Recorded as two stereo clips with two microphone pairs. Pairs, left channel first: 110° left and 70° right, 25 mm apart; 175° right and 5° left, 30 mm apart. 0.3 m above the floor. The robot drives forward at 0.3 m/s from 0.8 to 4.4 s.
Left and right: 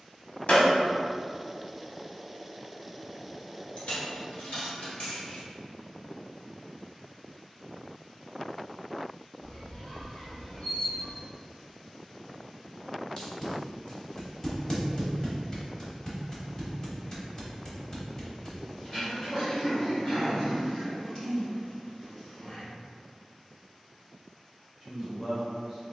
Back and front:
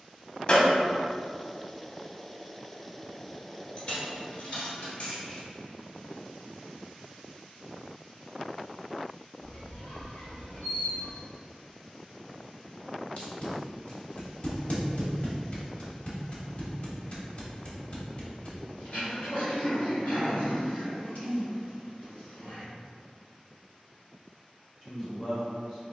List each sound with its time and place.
0.5 s a gunshot: 135° left, 0.7 m
3.8 s a dropped coin: 135° left, 1.7 m; by 5.4 s 140° left, 1.8 m
9.4 s a squeak: 170° left, 1.1 m
13.2 s tape being pulled: 165° left, 0.8 m
18.8 s throat clearing: 175° left, 1.9 m
24.8 s a man speaking: 155° left, 1.6 m